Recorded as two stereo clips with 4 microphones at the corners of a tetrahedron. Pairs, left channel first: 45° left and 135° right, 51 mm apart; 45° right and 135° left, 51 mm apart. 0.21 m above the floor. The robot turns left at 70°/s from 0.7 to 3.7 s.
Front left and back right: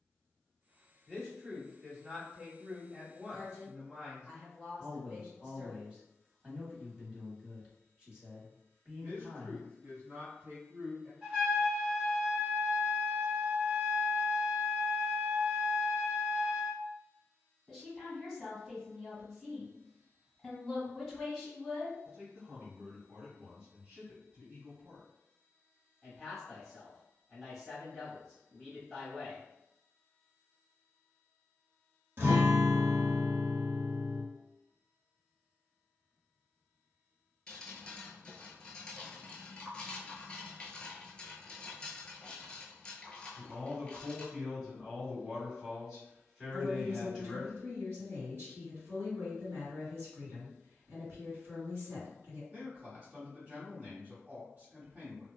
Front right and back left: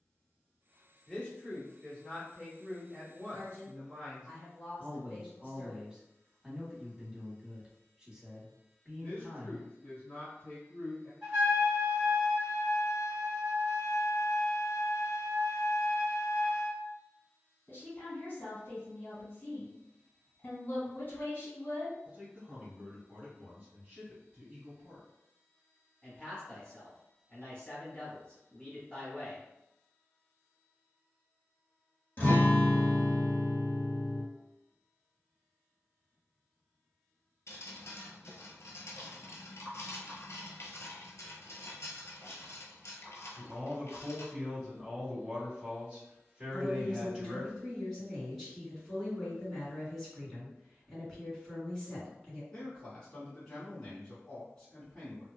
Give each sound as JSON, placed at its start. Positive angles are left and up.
{"t": 1.1, "sound": "a man speaking", "azimuth_deg": 10, "distance_m": 1.4}
{"t": 3.3, "sound": "a woman speaking", "azimuth_deg": -45, "distance_m": 1.7}
{"t": 4.8, "sound": "a man speaking", "azimuth_deg": -175, "distance_m": 1.0}
{"t": 9.0, "sound": "a man speaking", "azimuth_deg": -95, "distance_m": 1.7}
{"t": 11.2, "sound": "a trumpet", "azimuth_deg": 165, "distance_m": 1.4}
{"t": 17.7, "sound": "a woman speaking", "azimuth_deg": -55, "distance_m": 1.7}
{"t": 22.1, "sound": "a man speaking", "azimuth_deg": 165, "distance_m": 1.6}
{"t": 26.0, "sound": "a man speaking", "azimuth_deg": -45, "distance_m": 1.4}
{"t": 32.2, "sound": "a guitar", "azimuth_deg": -95, "distance_m": 1.2}
{"t": 37.5, "sound": "dripping", "azimuth_deg": -25, "distance_m": 0.6}
{"t": 43.3, "sound": "a man speaking", "azimuth_deg": 155, "distance_m": 1.3}
{"t": 46.5, "sound": "a woman speaking", "azimuth_deg": -130, "distance_m": 2.0}
{"t": 52.5, "sound": "a man speaking", "azimuth_deg": -105, "distance_m": 1.8}